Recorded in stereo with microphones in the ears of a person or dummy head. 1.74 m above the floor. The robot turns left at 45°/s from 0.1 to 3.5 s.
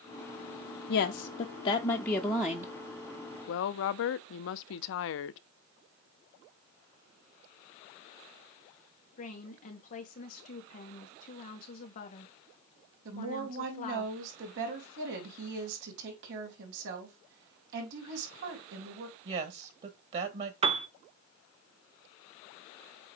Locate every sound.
0.9 s a woman speaking: 65° left, 0.6 m; by 2.7 s 20° right, 0.6 m
3.5 s a woman speaking: 70° left (ahead or behind), 0.5 m
9.2 s a woman speaking: 45° left (ahead or behind), 1.6 m
13.1 s a woman speaking: 65° right (ahead or behind), 2.5 m
19.2 s a woman speaking: 40° right (ahead or behind), 1.2 m
20.6 s a piano: 35° right (ahead or behind), 0.6 m